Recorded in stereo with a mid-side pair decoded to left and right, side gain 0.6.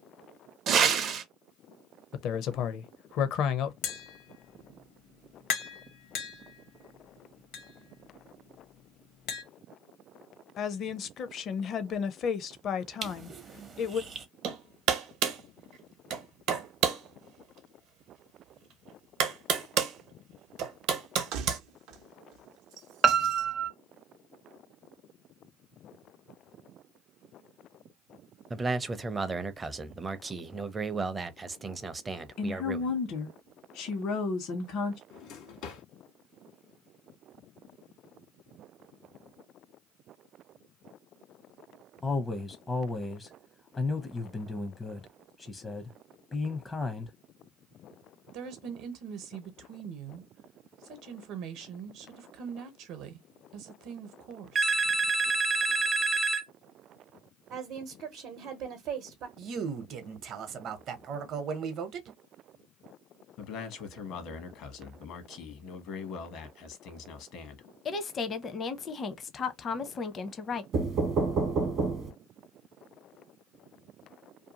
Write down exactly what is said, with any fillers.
But there is a party who are crying out. As the inscription had been effaced by time, it would... Blanche with her mother and her cousin, the Marquis, know very well that, as things now stand, we are ruined. In her wonder, she rose and con... Always, always. I know that you've been doing good, she said. Being kind. There has been intimacy between you. Such information should have come naturally, as a thing of course. As the inscription had been effaced by... You didn't tell us about that article when we voted. Blanche with her mother and her cousin, the Marquis, know very well that, as things now stand. It is stated that Nancy Hanks taught Thomas Lincoln to write.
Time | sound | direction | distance
0.7 | a whoosh | 50° right | 0.6 m
2.1 | a man speaking | 60° left | 0.6 m
3.8 | tapping | 70° left | 0.8 m
10.6 | a woman speaking | 50° left | 0.6 m
13.0 | crushing | 40° right | 0.6 m
14.4 | hammering | 70° right | 0.9 m
21.3 | keys jangling | 70° right | 0.6 m
23.0 | a piano | 25° right | 0.6 m
28.5 | a man speaking | 25° right | 0.5 m
32.4 | a woman speaking | 65° left | 1.1 m
35.1 | a drawer | 70° left | 1.1 m
42.0 | a man speaking | 20° left | 0.5 m
48.3 | a woman speaking | 70° right | 0.9 m
54.5 | a phone ringing | 25° right | 0.5 m
57.5 | a woman speaking | 70° right | 0.8 m
59.4 | a man speaking | 55° right | 0.8 m
63.4 | a man speaking | 65° left | 0.9 m
67.8 | a woman speaking | 35° left | 0.6 m
70.7 | knocking | 50° right | 0.9 m